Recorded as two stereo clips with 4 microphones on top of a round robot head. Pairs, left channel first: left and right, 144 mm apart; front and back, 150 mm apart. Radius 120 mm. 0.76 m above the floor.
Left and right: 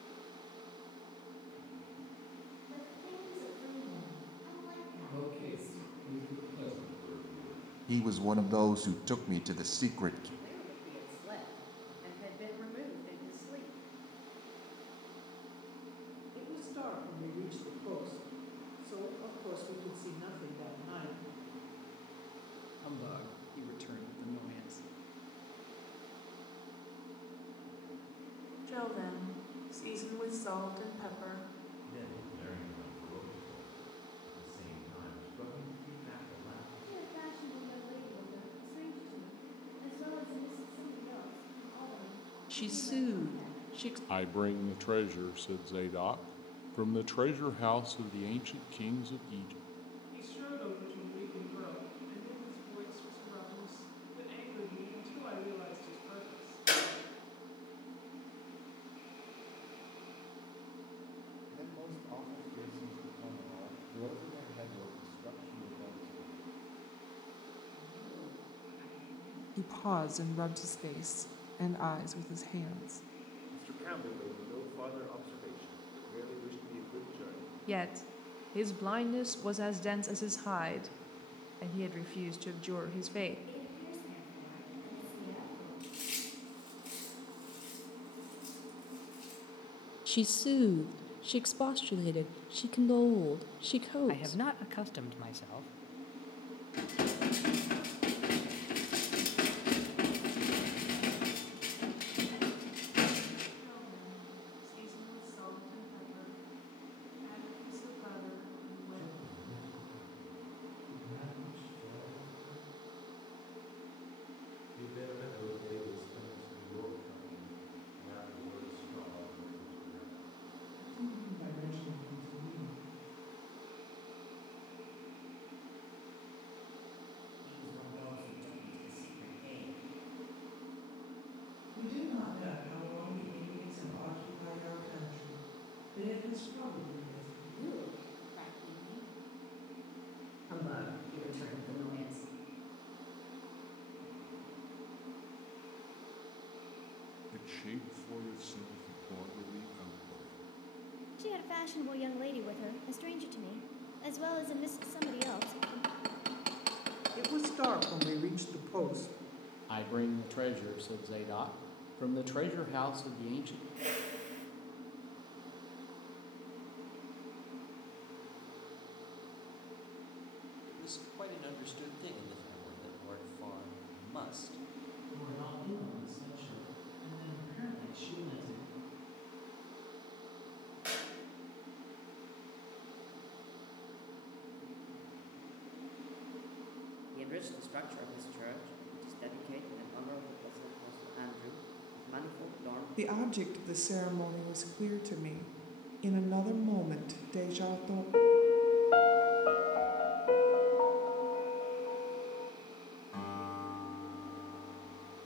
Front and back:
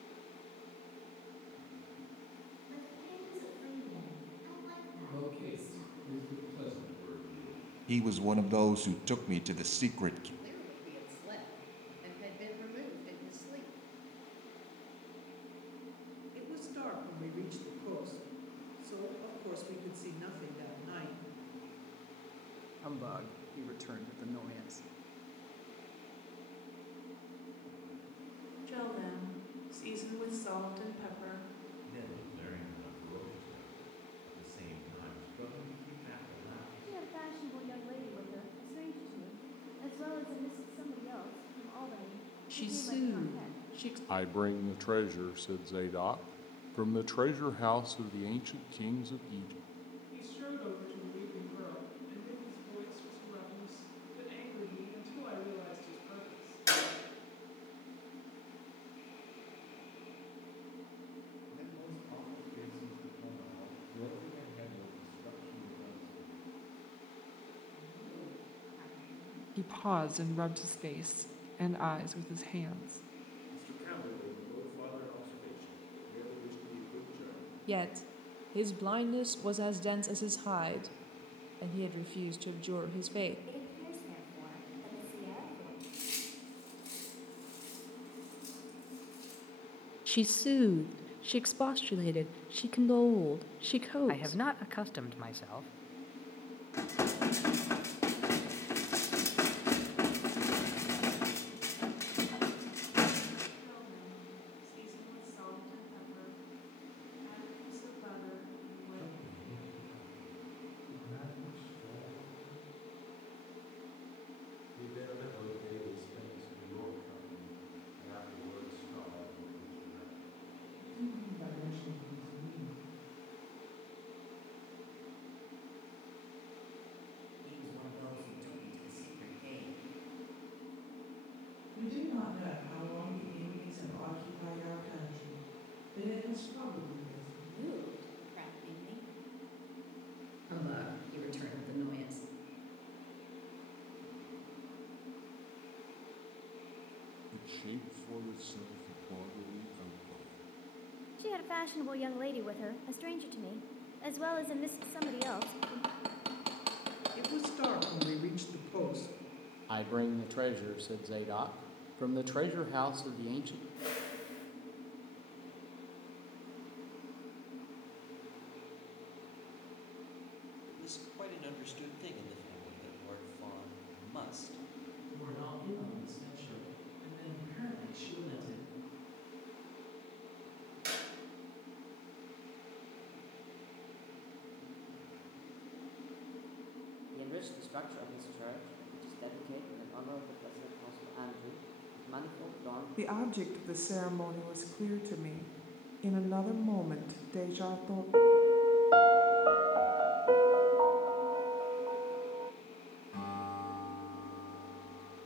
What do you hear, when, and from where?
2.7 s a woman speaking: 165° right, 6.5 m
5.1 s a man speaking: 140° right, 5.5 m
7.9 s a man speaking: 145° right, 0.6 m
10.4 s a woman speaking: 165° right, 2 m
16.4 s a woman speaking: 150° right, 2.0 m
22.8 s a woman speaking: 110° left, 1.4 m
28.7 s a woman speaking: 20° left, 3.5 m
31.9 s a man speaking: 170° left, 3 m
36.8 s a woman speaking: 80° left, 2.0 m
42.5 s a woman speaking: 5° left, 1.6 m
44.1 s a man speaking: 55° left, 0.6 m
50.1 s a woman speaking: 45° left, 7.5 m
56.7 s a clap: 70° left, 9 m
61.5 s a man speaking: 30° right, 1.7 m
67.8 s a woman speaking: 70° left, 9 m
69.6 s a woman speaking: 105° left, 0.7 m
73.5 s a man speaking: 10° right, 3 m
77.7 s a woman speaking: 170° right, 0.6 m
83.5 s a woman speaking: 105° left, 3 m
85.8 s chewing: 65° left, 8.5 m
90.1 s a woman speaking: 75° left, 0.5 m
94.1 s a man speaking: 80° left, 0.5 m
96.7 s dishes clattering: 70° left, 1.4 m
103.6 s a woman speaking: 45° left, 7.5 m
108.9 s a man speaking: 85° right, 2 m
114.8 s a man speaking: 60° left, 7 m
120.8 s a woman speaking: 135° right, 2.5 m
127.4 s a man speaking: 145° right, 4 m
131.8 s a woman speaking: 140° right, 4 m
137.3 s a woman speaking: 150° left, 2.5 m
140.5 s a woman speaking: 170° left, 3.5 m
147.3 s a man speaking: 175° right, 1.0 m
151.2 s a woman speaking: 75° left, 0.9 m
154.8 s hammering: 125° right, 0.7 m
157.2 s a woman speaking: 20° right, 2 m
159.7 s a man speaking: 130° left, 1.3 m
163.8 s a whoosh: 65° right, 1.9 m
170.7 s a man speaking: 35° left, 2 m
175.1 s a woman speaking: 155° right, 7 m
180.8 s a clap: 170° right, 5 m
187.1 s a man speaking: 120° right, 1.2 m
193.0 s a woman speaking: 105° right, 0.9 m
198.1 s a piano: 125° left, 0.5 m
203.1 s a guitar: 25° left, 5.5 m